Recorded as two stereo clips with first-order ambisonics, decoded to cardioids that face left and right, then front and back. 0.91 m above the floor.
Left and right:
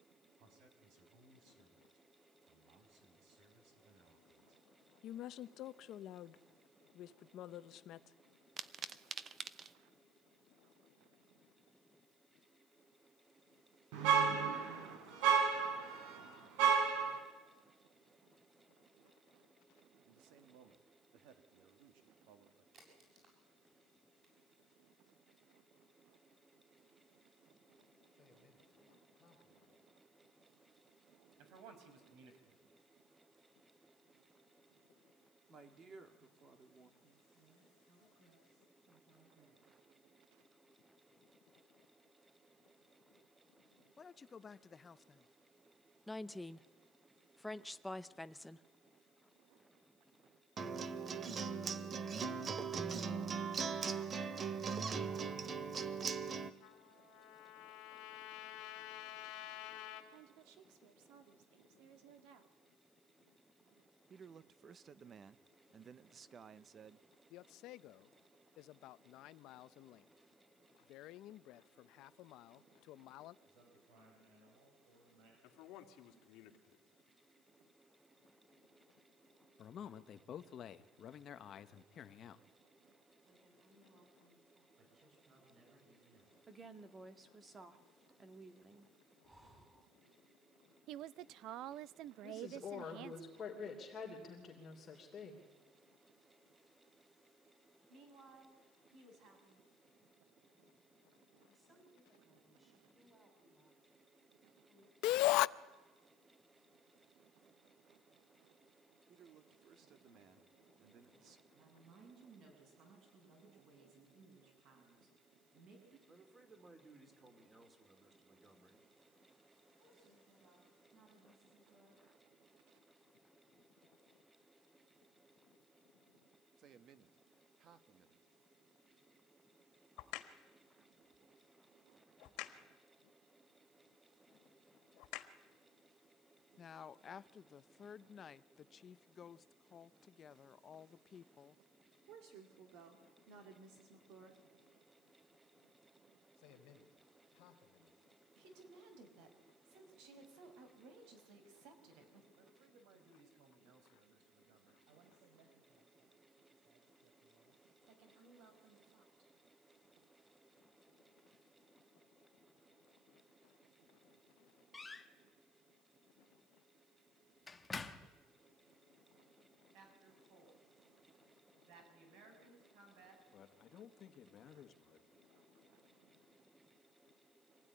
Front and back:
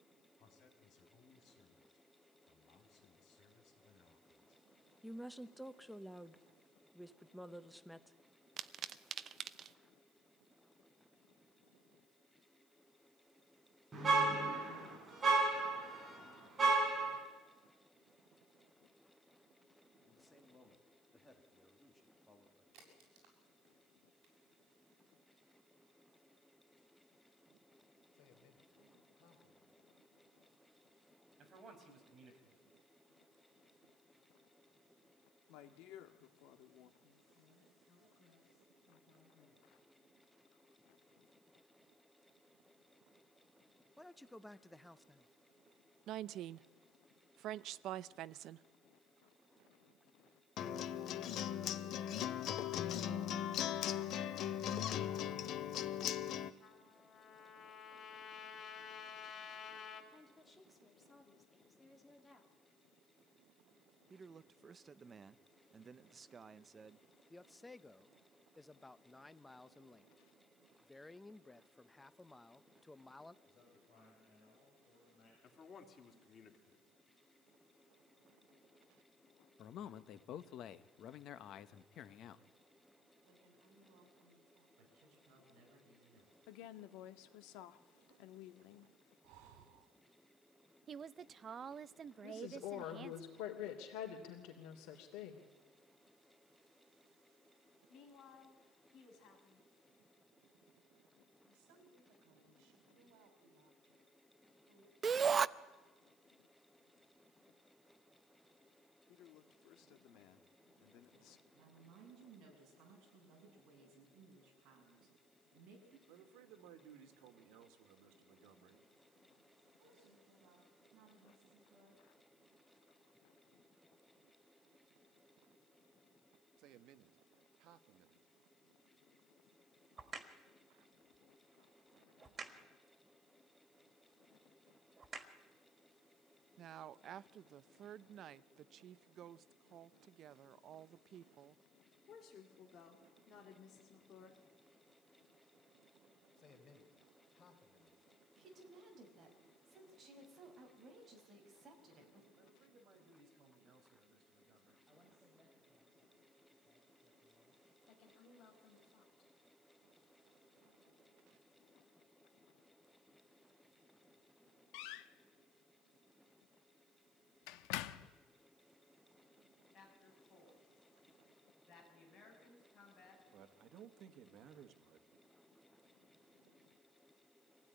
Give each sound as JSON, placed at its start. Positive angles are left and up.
{"t": 0.4, "sound": "a man speaking", "azimuth_deg": -50, "distance_m": 5.0}
{"t": 5.0, "sound": "a woman speaking", "azimuth_deg": 90, "distance_m": 0.8}
{"t": 8.6, "sound": "a pop", "azimuth_deg": -145, "distance_m": 0.7}
{"t": 13.9, "sound": "a car horn", "azimuth_deg": -105, "distance_m": 4.5}
{"t": 20.1, "sound": "a man speaking", "azimuth_deg": -80, "distance_m": 2.0}
{"t": 22.7, "sound": "a crack", "azimuth_deg": -145, "distance_m": 7.0}
{"t": 28.1, "sound": "a man speaking", "azimuth_deg": 15, "distance_m": 3.5}
{"t": 31.4, "sound": "a man speaking", "azimuth_deg": -115, "distance_m": 4.5}
{"t": 35.5, "sound": "a woman speaking", "azimuth_deg": -25, "distance_m": 2.5}
{"t": 37.0, "sound": "a woman speaking", "azimuth_deg": -50, "distance_m": 7.5}
{"t": 44.0, "sound": "a man speaking", "azimuth_deg": 80, "distance_m": 0.6}
{"t": 46.1, "sound": "a woman speaking", "azimuth_deg": 170, "distance_m": 0.6}
{"t": 50.6, "sound": "a guitar", "azimuth_deg": -30, "distance_m": 0.8}
{"t": 56.6, "sound": "a trumpet", "azimuth_deg": 60, "distance_m": 3.0}
{"t": 60.1, "sound": "a woman speaking", "azimuth_deg": -80, "distance_m": 2.5}
{"t": 64.1, "sound": "a man speaking", "azimuth_deg": -130, "distance_m": 0.6}
{"t": 67.3, "sound": "a man speaking", "azimuth_deg": 80, "distance_m": 0.6}
{"t": 73.5, "sound": "a man speaking", "azimuth_deg": -60, "distance_m": 6.5}
{"t": 75.4, "sound": "a man speaking", "azimuth_deg": 60, "distance_m": 2.5}
{"t": 79.6, "sound": "a man speaking", "azimuth_deg": 40, "distance_m": 1.0}
{"t": 83.3, "sound": "a woman speaking", "azimuth_deg": -150, "distance_m": 7.0}
{"t": 84.8, "sound": "a man speaking", "azimuth_deg": -150, "distance_m": 9.5}
{"t": 86.5, "sound": "a woman speaking", "azimuth_deg": -15, "distance_m": 1.6}
{"t": 89.2, "sound": "breathing", "azimuth_deg": -170, "distance_m": 3.0}
{"t": 90.9, "sound": "a woman speaking", "azimuth_deg": -120, "distance_m": 0.5}
{"t": 92.2, "sound": "a woman speaking", "azimuth_deg": 25, "distance_m": 3.0}
{"t": 97.9, "sound": "a woman speaking", "azimuth_deg": -40, "distance_m": 6.0}
{"t": 101.5, "sound": "a woman speaking", "azimuth_deg": -170, "distance_m": 3.5}
{"t": 105.0, "sound": "a shout", "azimuth_deg": 110, "distance_m": 0.6}
{"t": 109.1, "sound": "a man speaking", "azimuth_deg": -35, "distance_m": 1.8}
{"t": 111.5, "sound": "a woman speaking", "azimuth_deg": -135, "distance_m": 7.0}
{"t": 116.1, "sound": "a man speaking", "azimuth_deg": -165, "distance_m": 2.5}
{"t": 119.8, "sound": "a woman speaking", "azimuth_deg": -145, "distance_m": 6.0}
{"t": 126.6, "sound": "a man speaking", "azimuth_deg": -145, "distance_m": 1.1}
{"t": 130.0, "sound": "a crack", "azimuth_deg": 110, "distance_m": 1.4}
{"t": 136.6, "sound": "a woman speaking", "azimuth_deg": 140, "distance_m": 0.5}
{"t": 142.1, "sound": "a woman speaking", "azimuth_deg": -55, "distance_m": 2.5}
{"t": 146.4, "sound": "a man speaking", "azimuth_deg": 70, "distance_m": 3.0}
{"t": 148.4, "sound": "a woman speaking", "azimuth_deg": -115, "distance_m": 5.0}
{"t": 152.4, "sound": "a man speaking", "azimuth_deg": -115, "distance_m": 5.0}
{"t": 154.9, "sound": "a man speaking", "azimuth_deg": -95, "distance_m": 4.0}
{"t": 157.9, "sound": "a woman speaking", "azimuth_deg": -50, "distance_m": 5.5}
{"t": 164.7, "sound": "a door slam", "azimuth_deg": 10, "distance_m": 1.0}
{"t": 169.7, "sound": "a man speaking", "azimuth_deg": -60, "distance_m": 8.0}
{"t": 173.3, "sound": "a man speaking", "azimuth_deg": 140, "distance_m": 1.4}